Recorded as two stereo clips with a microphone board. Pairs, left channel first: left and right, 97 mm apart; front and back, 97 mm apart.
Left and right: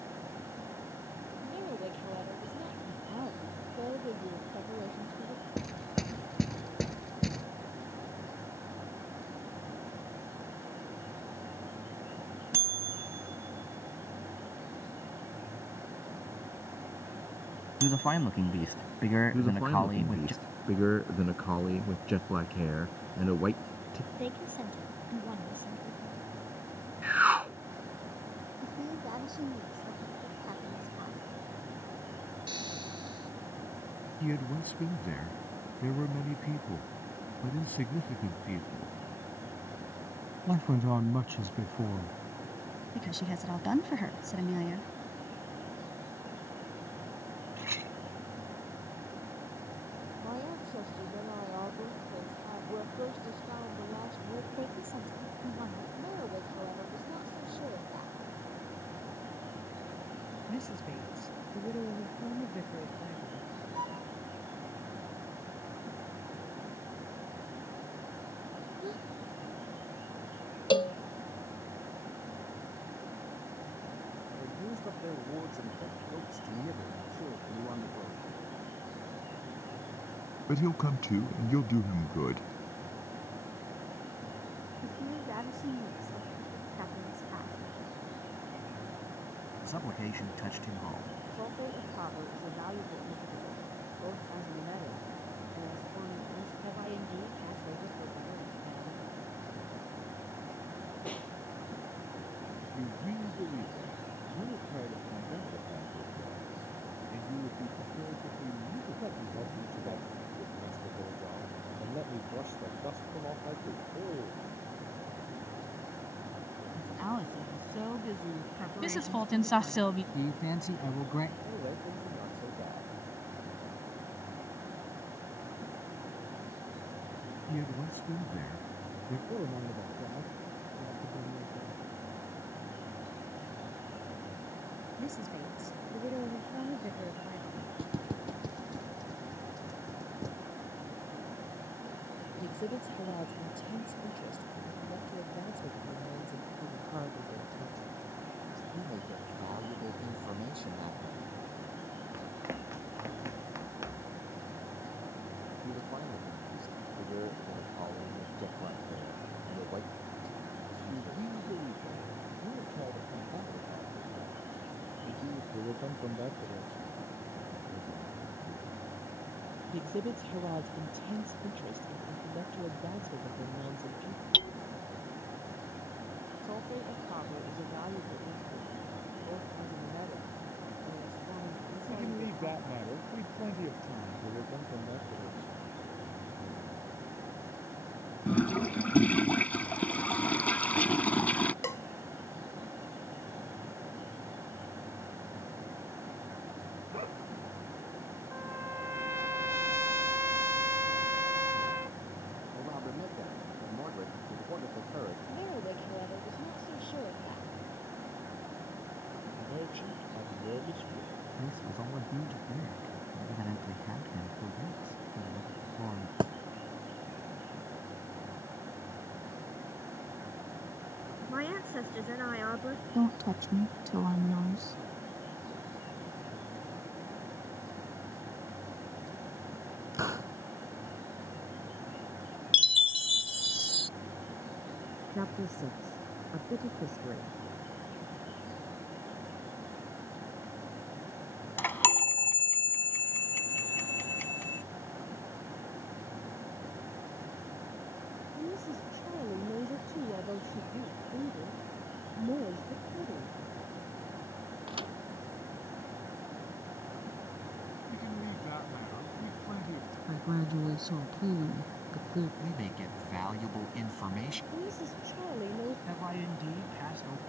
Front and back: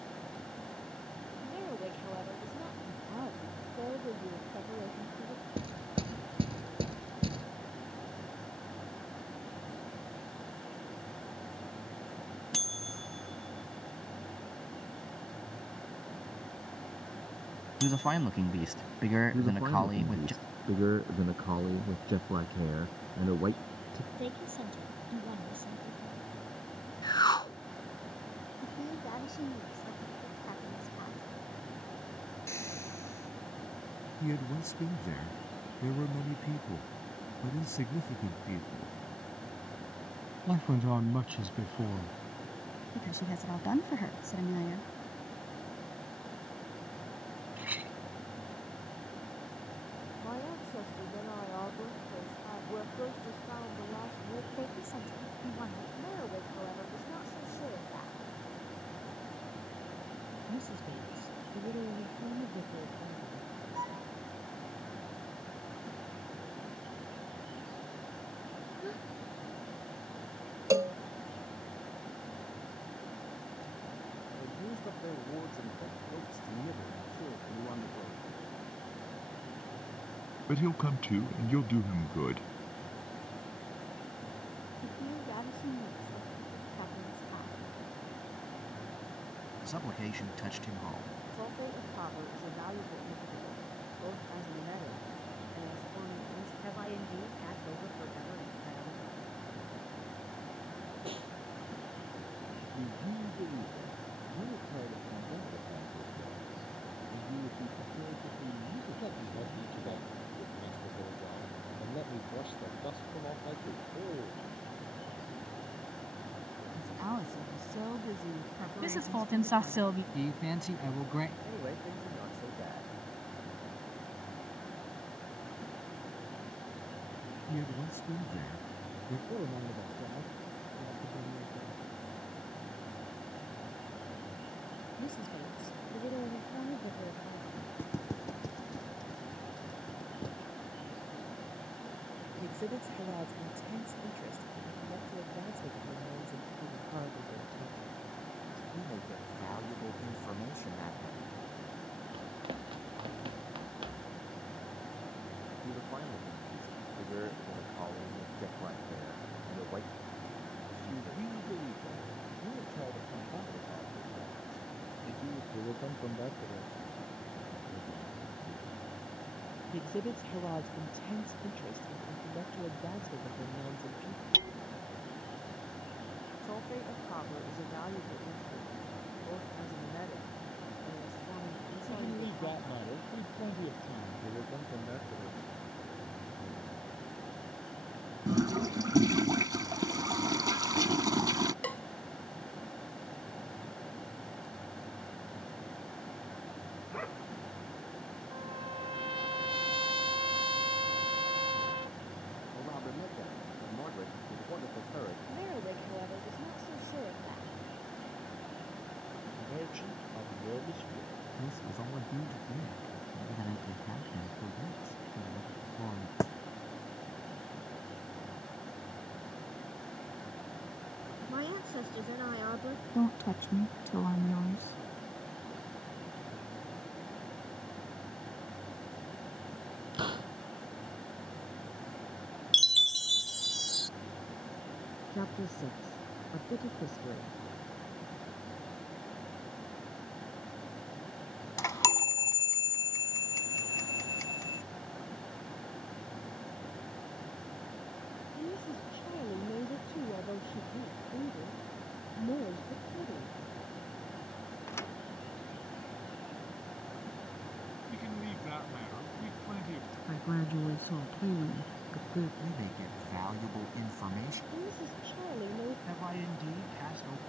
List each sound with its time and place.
1.4 s a woman speaking: 100° right; by 2.8 s 95° right
2.9 s a woman speaking: 120° right
5.6 s knocking: 175° left
12.5 s a bell: 85° right
17.8 s a man speaking: 110° left
19.3 s a man speaking: 170° right
24.1 s a woman speaking: 160° right
27.0 s a whoosh: 20° right
28.6 s a woman speaking: 45° right
32.5 s frying: 60° right
34.2 s a man speaking: 30° left
40.5 s a man speaking: 120° right
43.0 s a woman speaking: straight ahead
47.6 s a clink: 125° right
50.2 s a woman speaking: 65° right
54.5 s a woman speaking: 65° right
55.9 s a woman speaking: 60° right
60.5 s a woman speaking: 175° left
63.8 s a violin: 130° right
68.8 s a gasp: 75° right
70.7 s a cowbell: 120° left
74.3 s a man speaking: 40° right
80.5 s a man speaking: 65° left
84.8 s a woman speaking: 35° right
89.6 s a man speaking: 85° left
91.3 s a woman speaking: 130° right
96.6 s a man speaking: 80° right
101.0 s a snare drum: 165° left
102.6 s a man speaking: 160° right
109.0 s a man speaking: 30° right
113.9 s a man speaking: 130° right
116.7 s a woman speaking: 150° right
118.8 s a woman speaking: 170° left
120.1 s a man speaking: 95° left
121.5 s a man speaking: 120° right
127.5 s a man speaking: 40° left
129.3 s a man speaking: 135° right
135.0 s a woman speaking: 35° right
137.8 s footsteps: 65° right; by 140.4 s 35° right
142.4 s a woman speaking: 115° left
146.6 s a woman speaking: 140° right
148.7 s a man speaking: 65° right
152.1 s running footsteps: 155° right; by 154.2 s 150° right
155.6 s a man speaking: 110° right
160.8 s a man speaking: 90° right
165.5 s a man speaking: 50° right
169.7 s a woman speaking: 75° right
174.3 s hammering: 125° left
176.4 s a woman speaking: 60° right
181.9 s a man speaking: 30° right
184.2 s a man speaking: 90° right
188.3 s a toilet flushing: 155° left
191.6 s a cowbell: 60° left
196.9 s a dog barking: 80° right
198.3 s a trumpet: 155° right
202.5 s a man speaking: 45° right
205.3 s a woman speaking: 120° left
209.4 s a man speaking: 100° right
211.4 s a man speaking: 35° right
216.2 s a thud: 55° right
221.3 s a woman speaking: 160° right
222.9 s a woman speaking: 50° right
229.9 s a hiss: 145° right
232.5 s a chime: 90° left
235.1 s a woman speaking: 35° right
241.6 s a chime: 35° left
248.4 s a woman speaking: 35° right
254.7 s a thud: 60° right
257.9 s a man speaking: 95° left
260.1 s a woman speaking: 65° right
262.4 s a man speaking: 170° right
264.5 s a woman speaking: 145° right
265.9 s a man speaking: 130° right